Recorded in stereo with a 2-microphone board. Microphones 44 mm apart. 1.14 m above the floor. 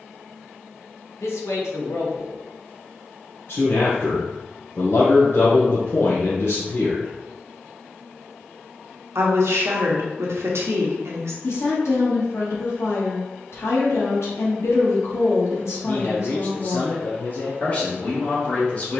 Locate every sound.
1.2 s a man speaking: 80° left, 1.3 m
3.5 s a man speaking: 55° left (ahead or behind), 1.0 m
9.2 s a woman speaking: 75° right (ahead or behind), 1.1 m
11.4 s a woman speaking: 80° left, 1.7 m
15.8 s a man speaking: 40° left (ahead or behind), 0.7 m
17.6 s a man speaking: 30° left (ahead or behind), 1.9 m